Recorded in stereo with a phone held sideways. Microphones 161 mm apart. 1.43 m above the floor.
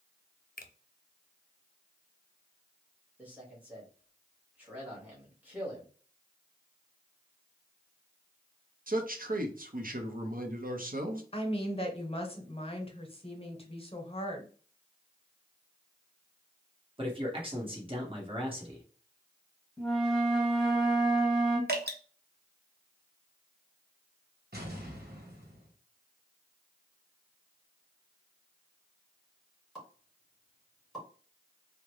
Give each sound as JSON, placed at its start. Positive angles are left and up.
{"t": 0.6, "sound": "a finger snap", "side_deg": 65, "distance_m": 0.5}
{"t": 3.2, "sound": "a man speaking", "side_deg": -10, "distance_m": 1.9}
{"t": 8.9, "sound": "a man speaking", "side_deg": -60, "distance_m": 0.7}
{"t": 11.3, "sound": "a woman speaking", "side_deg": 35, "distance_m": 0.9}
{"t": 17.0, "sound": "a man speaking", "side_deg": -35, "distance_m": 1.4}
{"t": 19.8, "sound": "a flute", "side_deg": 0, "distance_m": 1.8}
{"t": 21.7, "sound": "dripping", "side_deg": -80, "distance_m": 0.8}
{"t": 24.5, "sound": "an explosion", "side_deg": -75, "distance_m": 1.2}
{"t": 29.8, "sound": "a pop", "side_deg": 0, "distance_m": 2.5}